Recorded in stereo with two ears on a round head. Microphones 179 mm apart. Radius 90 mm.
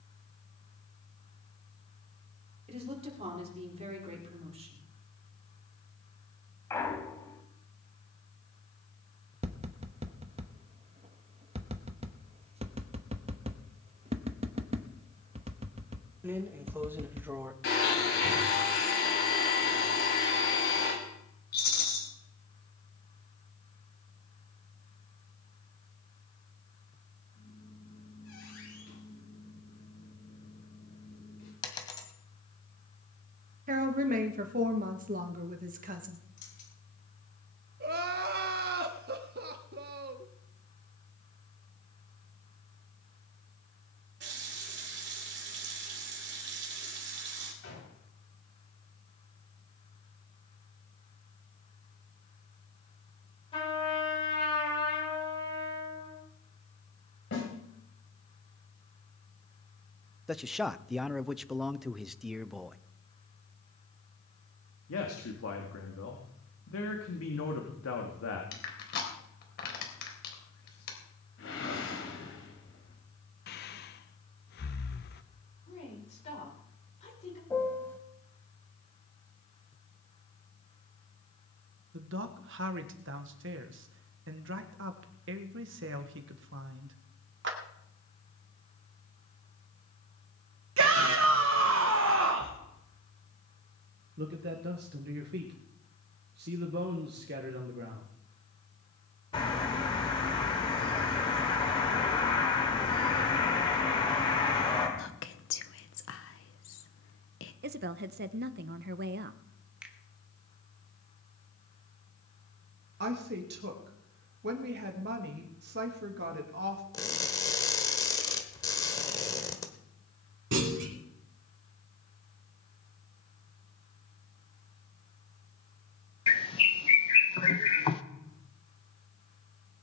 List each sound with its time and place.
2.7 s a woman speaking: 35° right (ahead or behind), 4 m
6.7 s a clunk: 15° left (ahead or behind), 1.5 m
9.4 s tapping: 30° right (ahead or behind), 0.8 m
16.2 s a drawer: 10° right (ahead or behind), 1.0 m
17.6 s a blender: 70° left (ahead or behind), 9.5 m
21.5 s a rattle: 50° left (ahead or behind), 5.5 m
27.4 s a squeak: 75° left (ahead or behind), 9 m
31.6 s a dropped coin: 20° left (ahead or behind), 2.0 m
33.7 s a woman speaking: 40° right (ahead or behind), 1.6 m
36.4 s keys jangling: 40° left (ahead or behind), 3.5 m
37.8 s crying: 50° right (ahead or behind), 1.2 m
44.2 s a running tap: 55° right (ahead or behind), 3 m
47.6 s a gunshot: 65° left (ahead or behind), 8.5 m
53.5 s a trumpet: 25° left (ahead or behind), 6.5 m
57.3 s a snare drum: 70° left (ahead or behind), 8.5 m
60.3 s a man speaking: centre (ahead or behind), 0.5 m
64.9 s a man speaking: 80° left, 2 m
68.5 s crushing: 50° left (ahead or behind), 3.5 m
71.4 s a whoosh: 65° left (ahead or behind), 3.5 m
73.5 s breathing: 50° left (ahead or behind), 0.9 m
75.7 s a woman speaking: 35° left (ahead or behind), 5.5 m
77.5 s a piano: 10° left (ahead or behind), 1.4 m
81.9 s a man speaking: 70° right (ahead or behind), 1.6 m
87.4 s a clap: 60° right (ahead or behind), 2.5 m
90.8 s a shout: 80° right, 1.4 m
94.2 s a man speaking: 55° right (ahead or behind), 1.5 m
99.3 s a bird: 25° left (ahead or behind), 2.5 m
105.0 s whispering: 65° left (ahead or behind), 1.3 m
107.6 s a woman speaking: 55° right (ahead or behind), 0.8 m
109.8 s a finger snap: 5° right (ahead or behind), 1.5 m
113.0 s a woman speaking: 60° right (ahead or behind), 2.5 m
116.9 s crushing: 20° left (ahead or behind), 1.3 m
120.5 s a clunk: 65° right (ahead or behind), 3 m
126.3 s a bird: 25° left (ahead or behind), 0.7 m